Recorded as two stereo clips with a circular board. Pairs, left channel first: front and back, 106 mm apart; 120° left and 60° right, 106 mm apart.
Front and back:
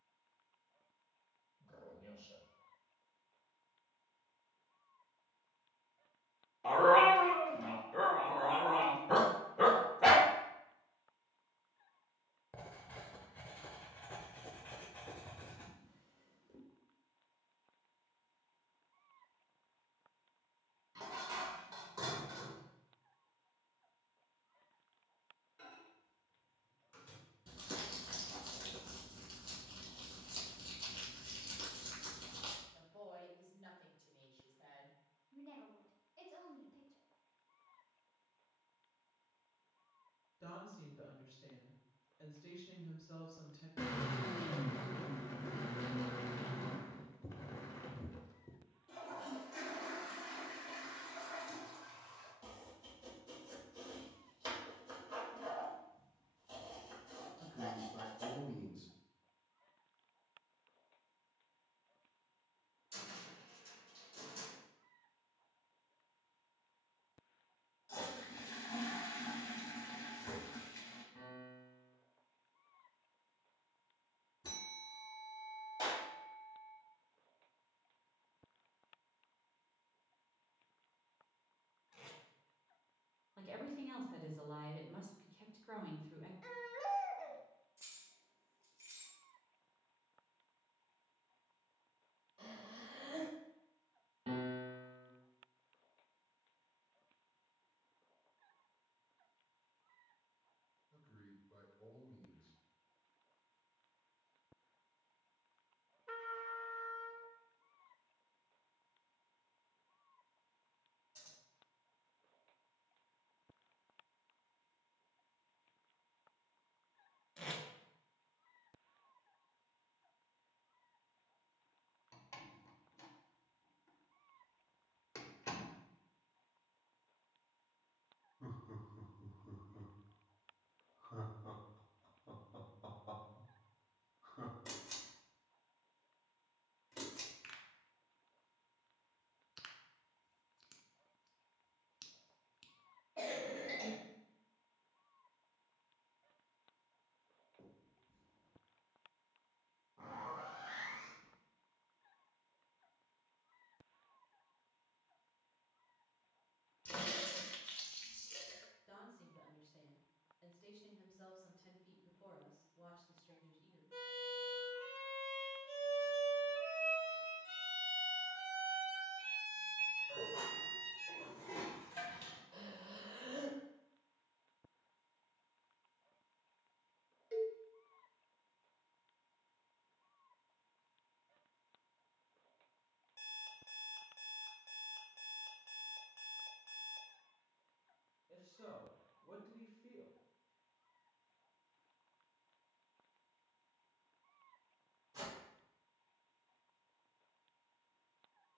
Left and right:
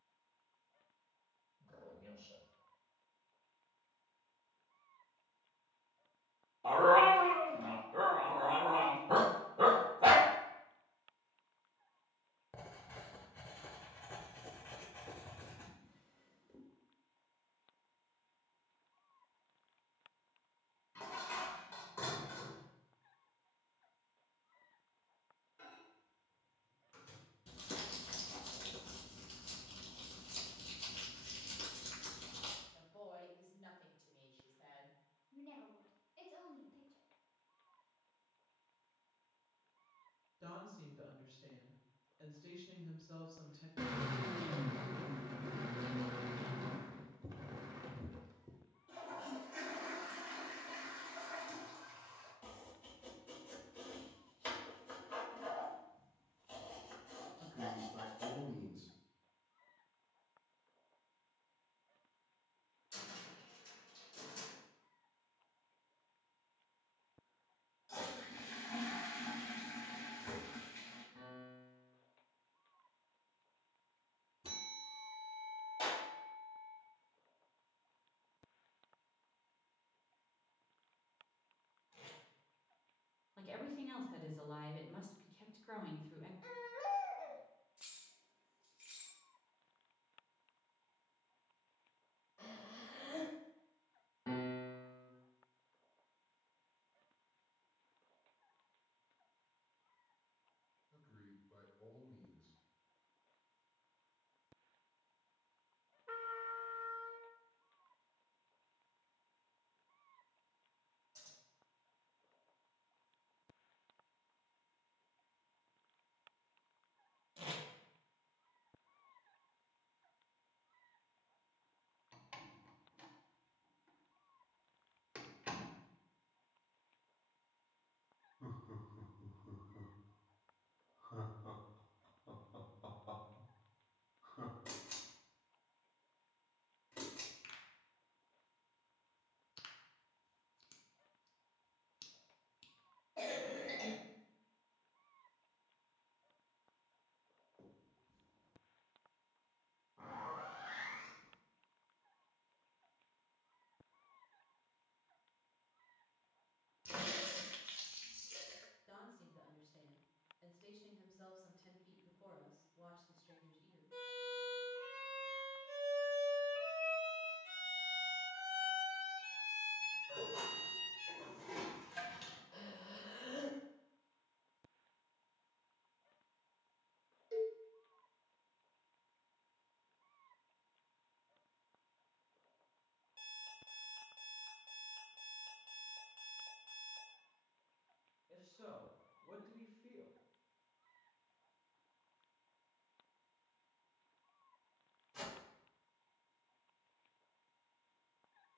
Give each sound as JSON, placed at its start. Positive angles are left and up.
{"t": 1.6, "sound": "a man speaking", "azimuth_deg": -40, "distance_m": 1.0}
{"t": 6.6, "sound": "a dog barking", "azimuth_deg": -90, "distance_m": 1.4}
{"t": 12.5, "sound": "writing", "azimuth_deg": 65, "distance_m": 0.5}
{"t": 15.8, "sound": "a drawer", "azimuth_deg": -165, "distance_m": 0.7}
{"t": 20.9, "sound": "dishes clattering", "azimuth_deg": 170, "distance_m": 0.6}
{"t": 25.6, "sound": "a microwave", "azimuth_deg": 70, "distance_m": 1.5}
{"t": 27.5, "sound": "crumpling", "azimuth_deg": 140, "distance_m": 1.1}
{"t": 32.7, "sound": "a woman speaking", "azimuth_deg": 155, "distance_m": 1.7}
{"t": 35.3, "sound": "a woman speaking", "azimuth_deg": 125, "distance_m": 1.9}
{"t": 40.4, "sound": "a woman speaking", "azimuth_deg": -50, "distance_m": 1.8}
{"t": 43.8, "sound": "a drill", "azimuth_deg": -40, "distance_m": 0.6}
{"t": 48.9, "sound": "a toilet flushing", "azimuth_deg": -100, "distance_m": 1.4}
{"t": 52.4, "sound": "chopping", "azimuth_deg": 180, "distance_m": 1.1}
{"t": 57.4, "sound": "a man speaking", "azimuth_deg": -75, "distance_m": 1.8}
{"t": 62.9, "sound": "a cupboard door", "azimuth_deg": 155, "distance_m": 1.6}
{"t": 67.9, "sound": "a toilet flushing", "azimuth_deg": 60, "distance_m": 0.7}
{"t": 71.2, "sound": "a piano", "azimuth_deg": -55, "distance_m": 1.3}
{"t": 74.4, "sound": "a bell", "azimuth_deg": -50, "distance_m": 1.3}
{"t": 75.8, "sound": "a clap", "azimuth_deg": 140, "distance_m": 1.8}
{"t": 81.9, "sound": "tape being pulled", "azimuth_deg": 95, "distance_m": 0.9}
{"t": 83.4, "sound": "a woman speaking", "azimuth_deg": 155, "distance_m": 0.8}
{"t": 86.4, "sound": "a baby crying", "azimuth_deg": 85, "distance_m": 0.6}
{"t": 87.8, "sound": "keys jangling", "azimuth_deg": -135, "distance_m": 0.7}
{"t": 92.4, "sound": "breathing", "azimuth_deg": 180, "distance_m": 0.8}
{"t": 94.3, "sound": "a piano", "azimuth_deg": 175, "distance_m": 0.7}
{"t": 100.9, "sound": "a man speaking", "azimuth_deg": 65, "distance_m": 1.2}
{"t": 106.1, "sound": "a trumpet", "azimuth_deg": -105, "distance_m": 0.5}
{"t": 111.2, "sound": "scissors", "azimuth_deg": -115, "distance_m": 1.9}
{"t": 117.4, "sound": "tape being pulled", "azimuth_deg": -85, "distance_m": 0.8}
{"t": 122.1, "sound": "a door slam", "azimuth_deg": 0, "distance_m": 0.5}
{"t": 128.4, "sound": "laughter", "azimuth_deg": 140, "distance_m": 1.6}
{"t": 134.7, "sound": "a camera shutter", "azimuth_deg": 85, "distance_m": 1.5}
{"t": 137.4, "sound": "a pop", "azimuth_deg": 90, "distance_m": 0.6}
{"t": 143.2, "sound": "a cough", "azimuth_deg": 125, "distance_m": 0.9}
{"t": 147.6, "sound": "a finger snap", "azimuth_deg": -45, "distance_m": 1.2}
{"t": 150.0, "sound": "a zipper", "azimuth_deg": -135, "distance_m": 1.3}
{"t": 156.8, "sound": "a crack", "azimuth_deg": -40, "distance_m": 0.6}
{"t": 158.9, "sound": "a woman speaking", "azimuth_deg": 60, "distance_m": 1.1}
{"t": 163.9, "sound": "a violin", "azimuth_deg": -120, "distance_m": 1.3}
{"t": 170.1, "sound": "dishes clattering", "azimuth_deg": 35, "distance_m": 0.8}
{"t": 172.5, "sound": "breathing", "azimuth_deg": 155, "distance_m": 0.5}
{"t": 177.3, "sound": "a cowbell", "azimuth_deg": -105, "distance_m": 0.8}
{"t": 183.2, "sound": "an alarm clock", "azimuth_deg": -60, "distance_m": 0.6}
{"t": 188.3, "sound": "a man speaking", "azimuth_deg": -140, "distance_m": 1.0}
{"t": 195.1, "sound": "a whoosh", "azimuth_deg": -145, "distance_m": 1.4}